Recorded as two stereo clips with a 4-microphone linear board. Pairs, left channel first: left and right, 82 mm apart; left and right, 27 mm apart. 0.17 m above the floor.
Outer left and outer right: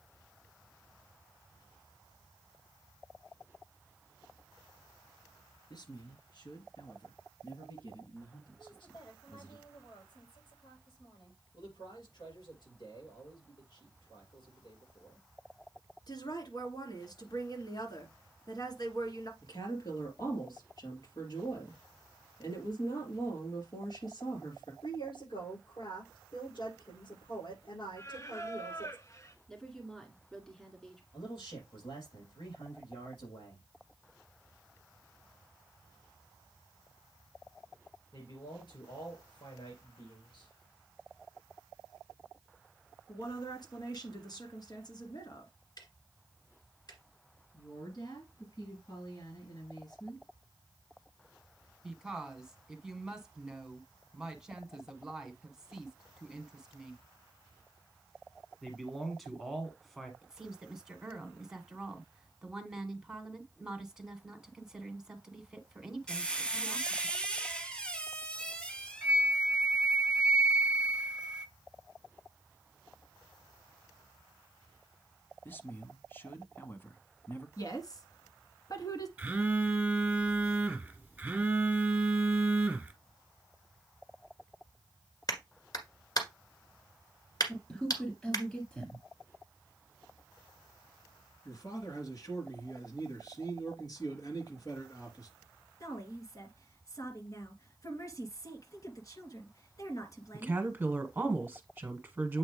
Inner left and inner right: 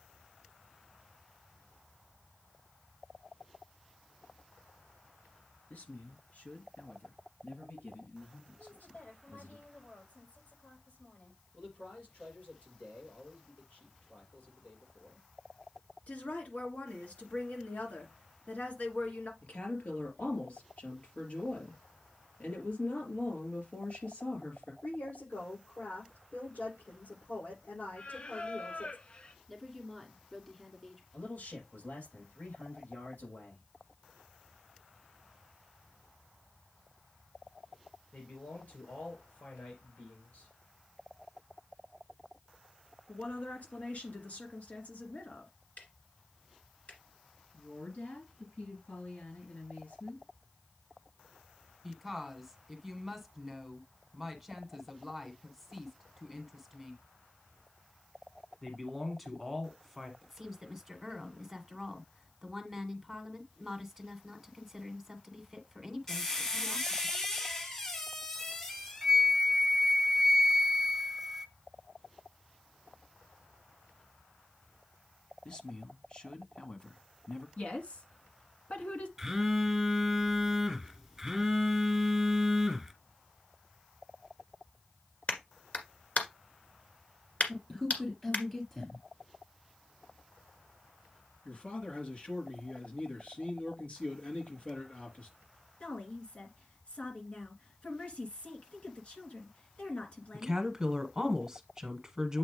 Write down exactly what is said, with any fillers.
This meal should, however, never be given in the hunting season. It's better for my being in the world since six o'clock this morning. Will the prized treasures of today always be the cheap trifles of the day before? 'Tis right where one is to bring in the other, that as they were united. The caterpillar almost jumped for joy, and it was not long before she saw her friend. Three years ago, Kraft, Phil Judkins, a poet, and I took our meals at... Never you mind, wrote the Hand of Age. A little ship was less than three hundred yards away. They belong to all finite beings. What other explanation did the circumstances admit of? Your dad? Repeated Pollyanna in amazement. Because, if you must know, my chances of life have ceased to interest me. They belong to all finite... It seems that Mister Earl is, after all, the one man in Parliament modest enough not to consider himself to be fit for any place that he occupies. This meal should, however, never... Yes? But who does... Who could ever get them? Your father has assured me he has neither seen nor concealed any Confederate office. Dolly, he said, sobbing now, for mercy's sake, think of the children. They're not to blame. The caterpillar almost jumped for joy.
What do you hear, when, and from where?
5.7 s a man speaking: 60° left (ahead or behind), 3 m; by 9.6 s 70° left (ahead or behind), 5.5 m
8.6 s a woman speaking: 75° left (ahead or behind), 7 m
11.5 s a man speaking: 65° left (ahead or behind), 4 m
16.1 s a woman speaking: 55° left (ahead or behind), 2.5 m
19.4 s a woman speaking: 55° left (ahead or behind), 3.5 m
24.8 s a woman speaking: 65° left (ahead or behind), 6 m
28.0 s singing: 40° left (ahead or behind), 0.7 m
29.5 s a woman speaking: 5° left (ahead or behind), 1.8 m
31.1 s a man speaking: 70° left (ahead or behind), 5.5 m
38.1 s a man speaking: 65° left (ahead or behind), 3 m
43.1 s a woman speaking: 55° left (ahead or behind), 2 m
45.8 s ticking: 55° left (ahead or behind), 1.9 m
47.5 s a woman speaking: 60° left (ahead or behind), 3 m
51.8 s a woman speaking: 5° right (ahead or behind), 1.5 m
58.6 s a man speaking: centre (ahead or behind), 1.3 m
60.2 s a woman speaking: 5° right (ahead or behind), 1.4 m
66.1 s a squeak: 15° left (ahead or behind), 0.8 m
69.0 s a flute: 10° right (ahead or behind), 0.6 m
75.5 s a man speaking: 25° left (ahead or behind), 1.1 m
77.6 s a woman speaking: 50° left (ahead or behind), 1.6 m
79.2 s a phone buzzing: 15° right (ahead or behind), 1.1 m
85.3 s a clap: 55° left (ahead or behind), 1.7 m
87.5 s a man speaking: 15° left (ahead or behind), 2 m
91.5 s a man speaking: 50° left (ahead or behind), 3 m
95.8 s a woman speaking: 45° left (ahead or behind), 2 m
100.3 s a woman speaking: 20° right (ahead or behind), 1.3 m